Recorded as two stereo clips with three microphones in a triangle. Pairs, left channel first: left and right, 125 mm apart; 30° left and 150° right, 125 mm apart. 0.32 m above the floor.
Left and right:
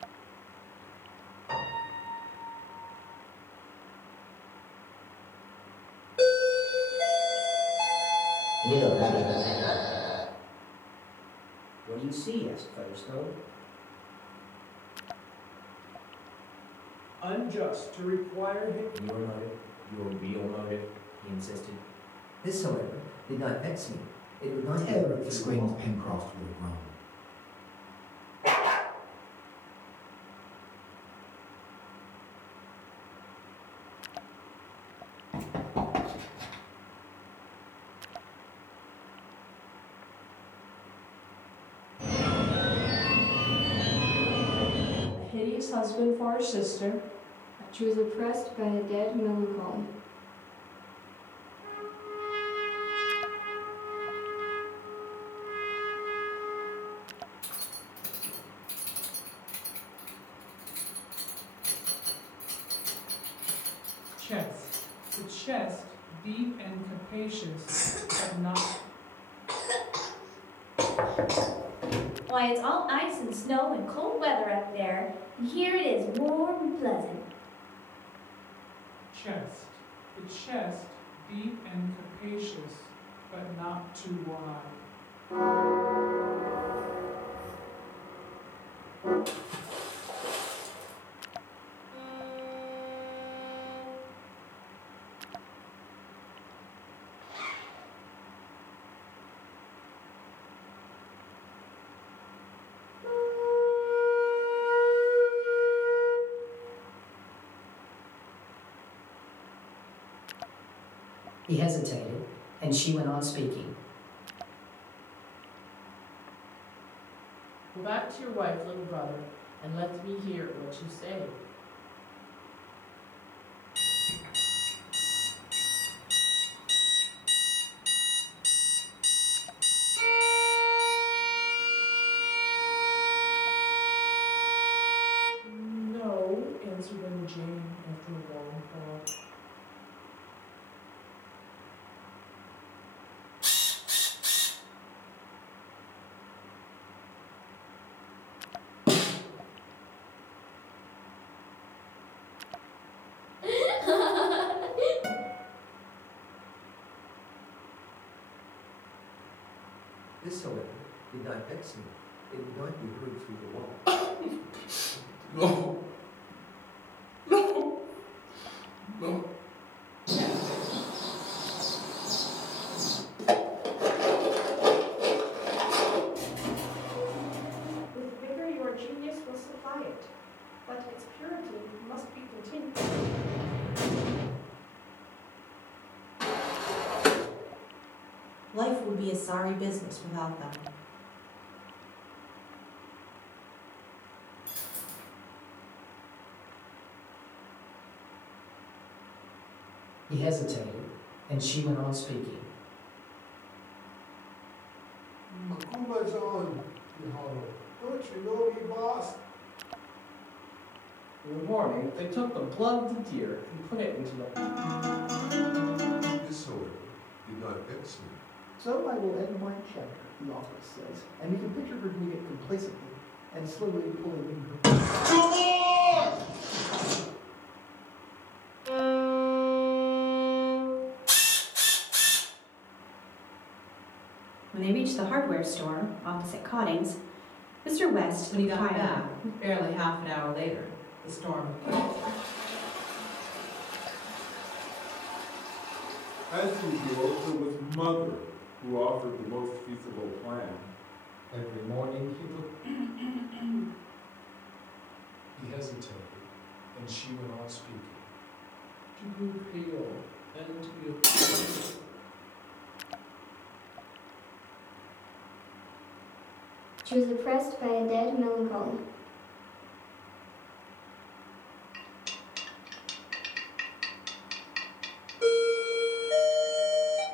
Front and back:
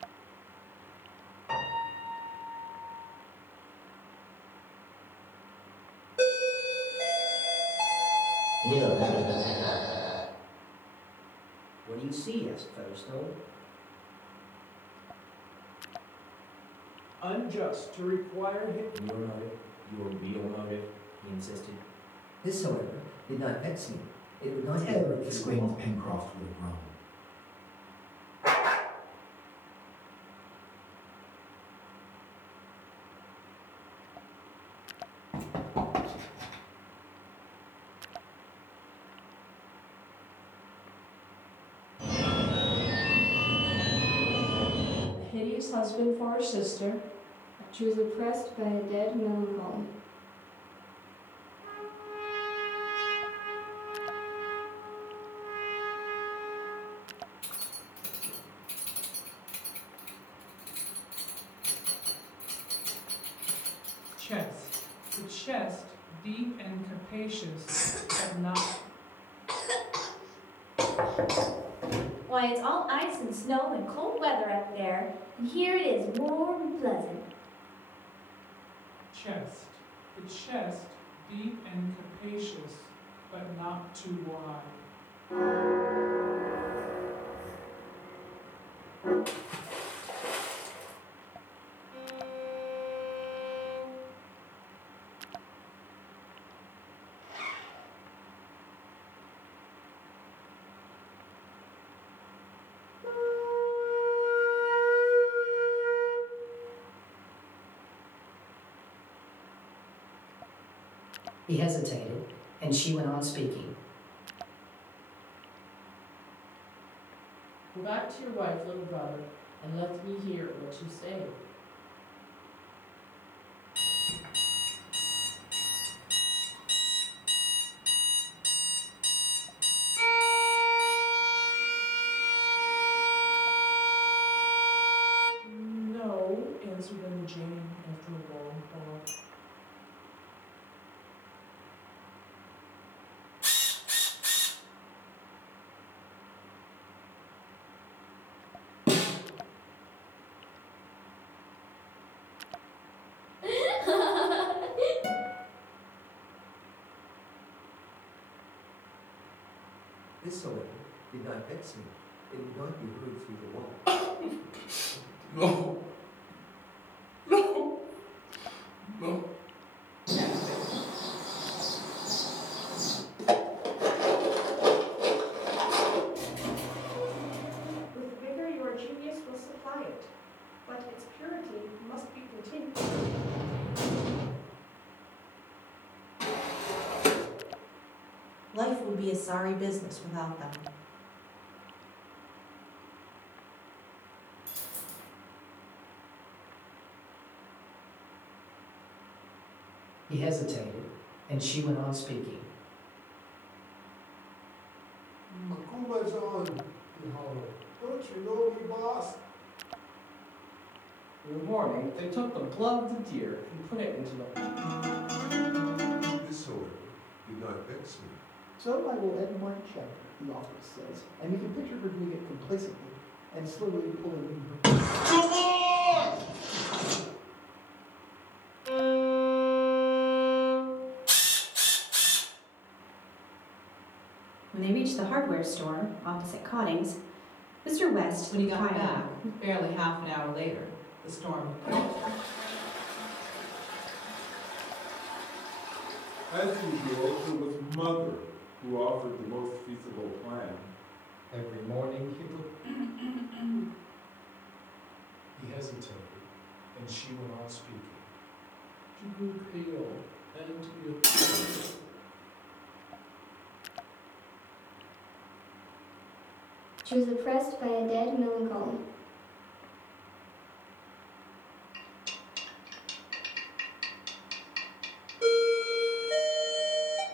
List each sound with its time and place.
1.5 s a piano: 75° right, 1.5 m
6.2 s a doorbell: 155° right, 1.4 m
11.8 s a man speaking: 105° right, 1.0 m
17.2 s a woman speaking: 30° left, 1.5 m
18.9 s a man speaking: 120° right, 1.8 m
22.4 s a man speaking: 35° left, 1.4 m
24.8 s a man speaking: 85° left, 1.7 m
28.4 s a dog barking: 90° right, 1.0 m
35.3 s running footsteps: 105° right, 1.3 m; by 36.6 s 145° right, 1.0 m
42.0 s a phone ringing: 155° right, 1.1 m
45.2 s a woman speaking: 35° left, 1.2 m
47.7 s a woman speaking: 175° right, 1.7 m
51.6 s a trumpet: 135° right, 1.3 m
57.4 s keys jangling: 35° left, 1.0 m
64.2 s a woman speaking: 40° right, 0.9 m
67.7 s a cough: 50° right, 1.1 m
70.8 s knocking: 165° left, 0.6 m
72.3 s a woman speaking: 175° right, 1.2 m
79.1 s a woman speaking: 165° right, 2.0 m
85.3 s a bell: 40° right, 0.6 m
89.3 s a splash: 45° right, 0.8 m
91.9 s a violin: 140° right, 0.5 m
97.2 s a zipper: 140° right, 0.6 m
103.0 s a flute: 130° right, 1.4 m
111.5 s a man speaking: 30° right, 1.0 m
117.7 s a woman speaking: 20° left, 1.4 m
123.8 s an alarm clock: 75° right, 1.0 m
130.0 s a violin: 40° right, 0.5 m
135.4 s a woman speaking: 35° right, 0.9 m
139.1 s a clink: 65° left, 1.1 m
143.4 s a drill: 90° left, 0.7 m
148.9 s a snare drum: 130° right, 0.9 m
153.4 s laughter: 95° right, 1.6 m
155.0 s a guitar: 5° right, 1.3 m
160.2 s a man speaking: 155° right, 0.9 m
163.9 s crying: 80° left, 0.9 m
170.1 s a bird: 105° right, 1.4 m
173.2 s dishes clattering: 125° right, 0.8 m
176.1 s a squeak: 125° right, 1.6 m
177.9 s a woman speaking: 30° left, 1.4 m
182.7 s an explosion: 155° right, 1.7 m
186.2 s a sliding door: 5° left, 0.5 m
188.5 s a woman speaking: 125° left, 1.1 m
194.5 s a dropped coin: 175° right, 1.4 m
200.1 s a man speaking: 80° right, 1.5 m
205.3 s a man speaking: 160° right, 1.9 m
211.2 s a man speaking: 125° right, 1.3 m
214.3 s a guitar: 40° right, 0.8 m
216.2 s a man speaking: 175° left, 1.4 m
218.6 s a man speaking: 140° right, 1.7 m
224.6 s a shout: 100° right, 1.3 m
228.7 s a violin: 35° right, 1.3 m
231.1 s a drill: 40° left, 1.1 m
234.5 s a woman speaking: 150° right, 1.0 m
238.3 s a woman speaking: 150° right, 1.9 m
241.6 s a toilet flushing: 60° left, 1.2 m
246.3 s a man speaking: 160° right, 1.4 m
251.3 s a man speaking: 75° right, 1.1 m
252.6 s throat clearing: 105° right, 1.1 m
255.4 s a man speaking: 165° right, 1.6 m
259.0 s a woman speaking: 150° left, 1.2 m
261.0 s breaking glass: 135° right, 1.1 m
266.9 s a woman speaking: 50° right, 1.2 m
271.7 s cutlery clinking: 175° right, 0.7 m
275.2 s a doorbell: 110° right, 1.3 m